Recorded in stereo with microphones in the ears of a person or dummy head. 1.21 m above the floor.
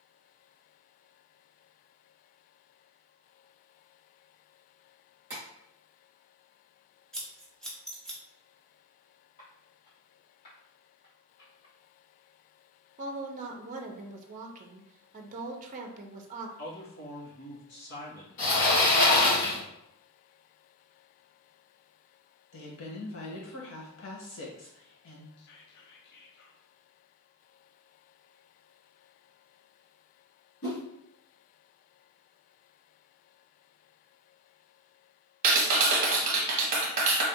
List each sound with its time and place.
5.3 s tapping: 15° right (ahead or behind), 1.1 m
7.1 s scissors: centre (ahead or behind), 0.7 m
9.4 s footsteps: 50° left (ahead or behind), 1.7 m
13.0 s a woman speaking: 45° right (ahead or behind), 0.6 m
16.6 s a man speaking: 80° left, 1.9 m
18.4 s a sliding door: 45° left (ahead or behind), 1.5 m
22.5 s a woman speaking: 65° left (ahead or behind), 1.1 m
25.4 s whispering: 50° left (ahead or behind), 0.6 m
30.6 s a whoosh: 65° left (ahead or behind), 2.0 m
35.4 s a clap: 45° right (ahead or behind), 0.9 m